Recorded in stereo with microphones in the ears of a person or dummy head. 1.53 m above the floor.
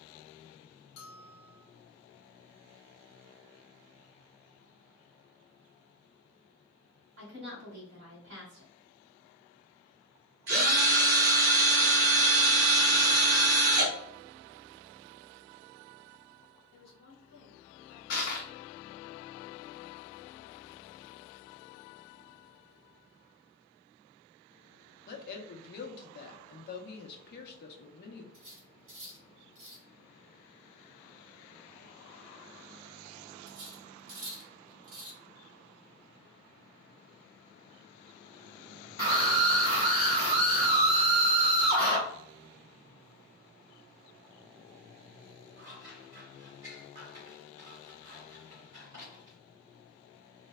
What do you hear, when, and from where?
1.0 s a bell: 75° left (ahead or behind), 0.7 m
7.2 s a woman speaking: 60° right (ahead or behind), 1.4 m
10.5 s a drill: 70° right (ahead or behind), 1.3 m
16.7 s a woman speaking: 85° left, 1.1 m
18.1 s crushing: 50° left (ahead or behind), 0.5 m
25.1 s a woman speaking: 65° left (ahead or behind), 0.7 m
28.3 s cutlery clinking: 65° right (ahead or behind), 1.5 m
33.5 s cutlery clinking: 20° right (ahead or behind), 0.9 m
39.0 s a scream: 25° left (ahead or behind), 1.0 m
45.6 s scissors: 35° right (ahead or behind), 1.6 m